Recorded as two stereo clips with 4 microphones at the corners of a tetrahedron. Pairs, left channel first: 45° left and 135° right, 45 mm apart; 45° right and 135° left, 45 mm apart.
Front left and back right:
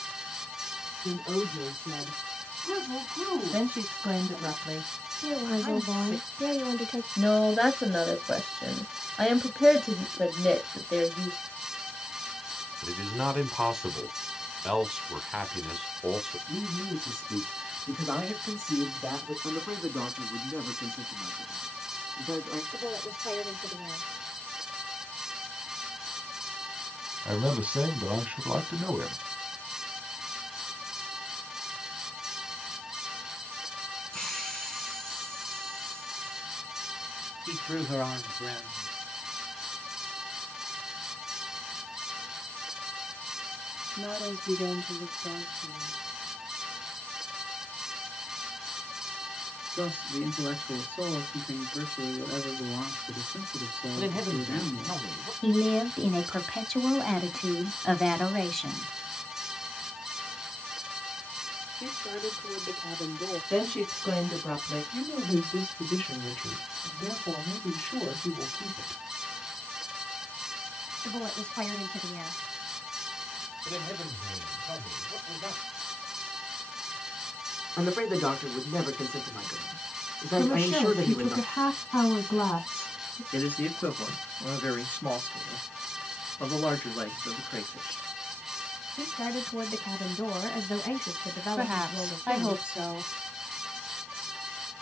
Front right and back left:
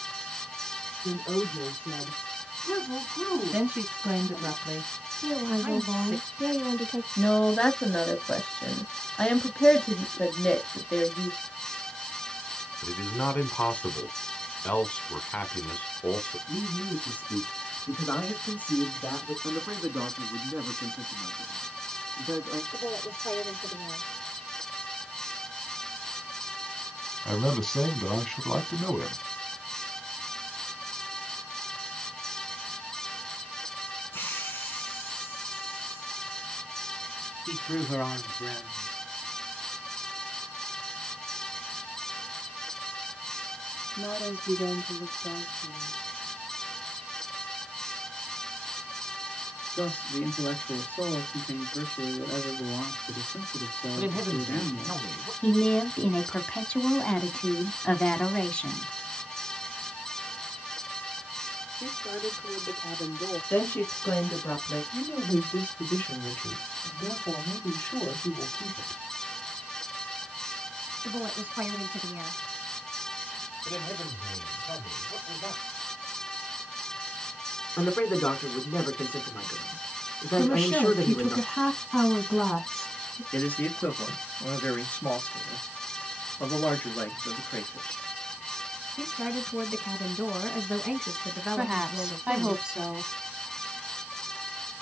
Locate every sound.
1.0 s a woman speaking: 10° right, 3 m; by 4.5 s 15° right, 1.6 m
3.5 s a woman speaking: 170° right, 1.7 m
5.2 s a woman speaking: 130° left, 1.0 m
7.2 s a woman speaking: 40° right, 1.0 m
12.8 s a man speaking: 55° right, 1.2 m
16.5 s a man speaking: 35° right, 2 m
19.4 s a man speaking: 125° left, 2.0 m
22.7 s a woman speaking: 5° right, 4 m
27.2 s a man speaking: 115° right, 1.3 m
34.1 s a hiss: 30° right, 3.5 m
37.5 s a man speaking: 15° right, 1.3 m
44.0 s a woman speaking: 20° right, 4.5 m
49.8 s a man speaking: 5° left, 3.5 m
54.0 s a man speaking: 175° right, 1.4 m
55.4 s a woman speaking: 45° right, 1.1 m
61.8 s a woman speaking: 5° right, 4 m
63.5 s a woman speaking: 25° right, 2.5 m
64.9 s a woman speaking: 5° right, 5 m
71.0 s a woman speaking: 110° left, 1.6 m
73.7 s a man speaking: straight ahead, 5 m
77.8 s a man speaking: 20° right, 2 m
80.4 s a woman speaking: 40° left, 2.5 m
83.3 s a man speaking: straight ahead, 2.5 m
89.0 s a woman speaking: 55° left, 1.6 m
91.6 s a woman speaking: 175° right, 1.1 m